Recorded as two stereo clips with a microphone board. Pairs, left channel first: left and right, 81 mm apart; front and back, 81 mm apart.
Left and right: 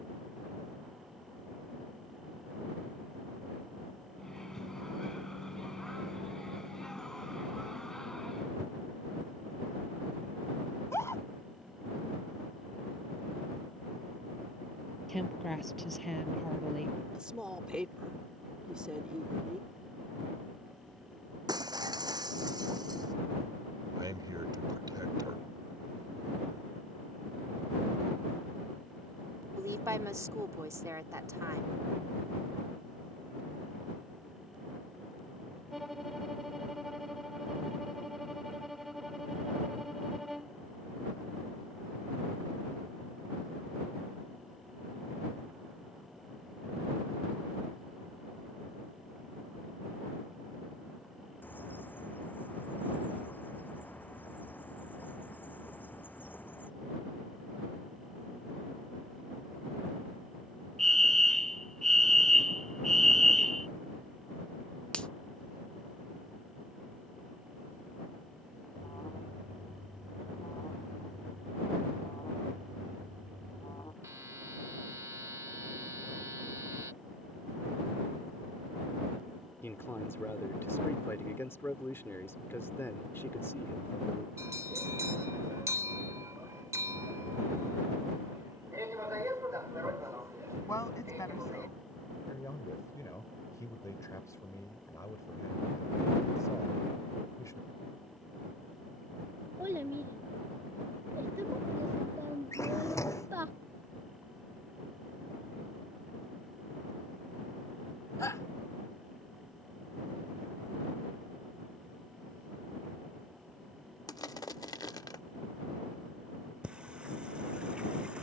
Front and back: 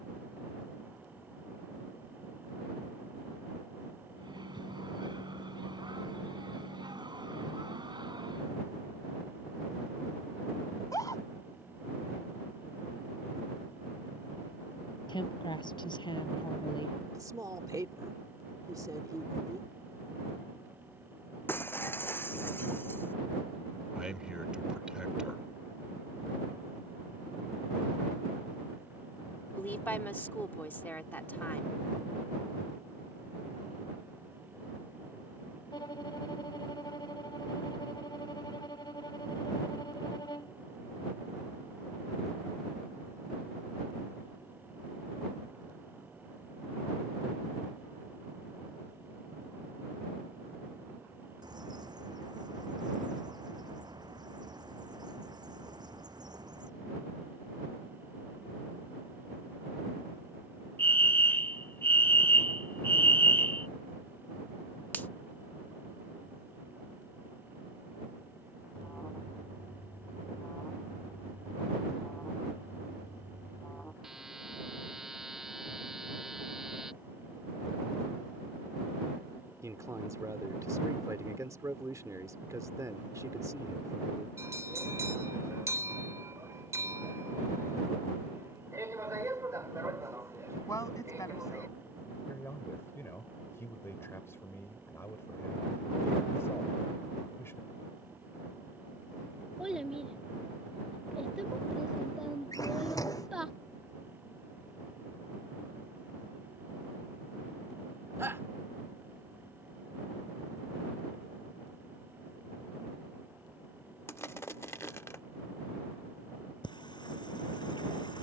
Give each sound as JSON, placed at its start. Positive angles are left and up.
{"t": 4.2, "sound": "a microwave", "azimuth_deg": 175}
{"t": 10.7, "sound": "a scream", "azimuth_deg": 40}
{"t": 15.1, "sound": "a woman speaking", "azimuth_deg": 0}
{"t": 17.1, "sound": "a woman speaking", "azimuth_deg": -165}
{"t": 21.5, "sound": "breaking glass", "azimuth_deg": -60}
{"t": 23.9, "sound": "a man speaking", "azimuth_deg": -105}
{"t": 29.6, "sound": "a woman speaking", "azimuth_deg": -60}
{"t": 35.7, "sound": "a violin", "azimuth_deg": -5}
{"t": 51.4, "sound": "a bird", "azimuth_deg": 155}
{"t": 60.8, "sound": "a fire alarm", "azimuth_deg": 10}
{"t": 64.9, "sound": "a finger snap", "azimuth_deg": 30}
{"t": 68.8, "sound": "an alarm", "azimuth_deg": 70}
{"t": 74.0, "sound": "a buzzer", "azimuth_deg": -100}
{"t": 79.6, "sound": "a man speaking", "azimuth_deg": 145}
{"t": 84.4, "sound": "a bell", "azimuth_deg": -135}
{"t": 90.7, "sound": "a woman speaking", "azimuth_deg": 45}
{"t": 92.3, "sound": "a man speaking", "azimuth_deg": 50}
{"t": 99.6, "sound": "a child speaking", "azimuth_deg": -110}
{"t": 102.5, "sound": "a drawer", "azimuth_deg": 40}
{"t": 108.2, "sound": "a shout", "azimuth_deg": 130}
{"t": 114.1, "sound": "crushing", "azimuth_deg": 55}
{"t": 116.6, "sound": "singing", "azimuth_deg": -15}